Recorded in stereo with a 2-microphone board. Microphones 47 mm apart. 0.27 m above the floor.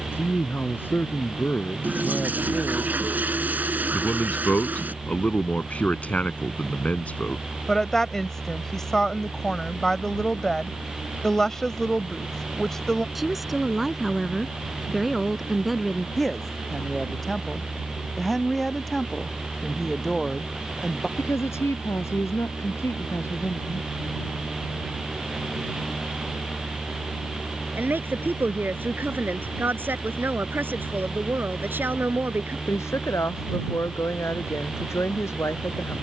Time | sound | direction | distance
0.1 | a man speaking | 55° left (ahead or behind) | ?
1.8 | a toilet flushing | 40° right (ahead or behind) | ?
3.9 | a man speaking | 30° left (ahead or behind) | ?
7.7 | a woman speaking | 10° left (ahead or behind) | ?
13.2 | a woman speaking | 5° right (ahead or behind) | ?
16.2 | a woman speaking | 5° left (ahead or behind) | ?
21.2 | a woman speaking | 75° left (ahead or behind) | ?
27.8 | a woman speaking | 45° right (ahead or behind) | ?
32.7 | a woman speaking | 80° left | ?